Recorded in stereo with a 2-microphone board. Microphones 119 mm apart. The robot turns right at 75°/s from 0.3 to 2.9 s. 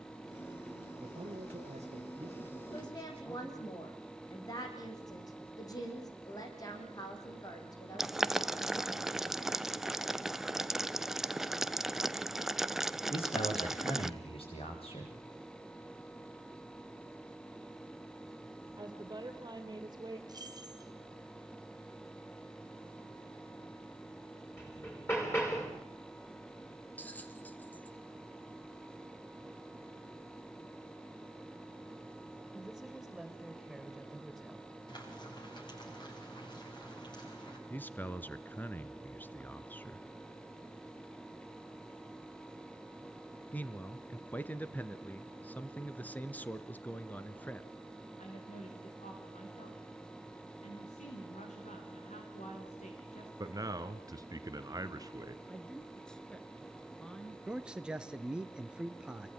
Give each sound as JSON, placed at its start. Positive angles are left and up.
{"t": 1.0, "sound": "a man speaking", "azimuth_deg": -125, "distance_m": 5.5}
{"t": 2.7, "sound": "a woman speaking", "side_deg": 45, "distance_m": 7.0}
{"t": 8.0, "sound": "boiling", "side_deg": -5, "distance_m": 0.6}
{"t": 13.1, "sound": "a man speaking", "side_deg": 55, "distance_m": 7.5}
{"t": 18.8, "sound": "a woman speaking", "side_deg": -30, "distance_m": 3.0}
{"t": 20.3, "sound": "keys jangling", "side_deg": -35, "distance_m": 2.5}
{"t": 24.6, "sound": "hammering", "side_deg": 20, "distance_m": 8.5}
{"t": 27.0, "sound": "a bell", "side_deg": 15, "distance_m": 2.5}
{"t": 32.5, "sound": "a woman speaking", "side_deg": 0, "distance_m": 5.5}
{"t": 34.9, "sound": "frying", "side_deg": 40, "distance_m": 8.0}
{"t": 37.7, "sound": "a man speaking", "side_deg": 15, "distance_m": 1.2}
{"t": 43.5, "sound": "a man speaking", "side_deg": 15, "distance_m": 1.2}
{"t": 48.2, "sound": "a woman speaking", "side_deg": 85, "distance_m": 9.0}
{"t": 53.4, "sound": "a man speaking", "side_deg": -30, "distance_m": 2.0}
{"t": 55.5, "sound": "a man speaking", "side_deg": 5, "distance_m": 2.0}
{"t": 57.5, "sound": "a man speaking", "side_deg": -5, "distance_m": 1.4}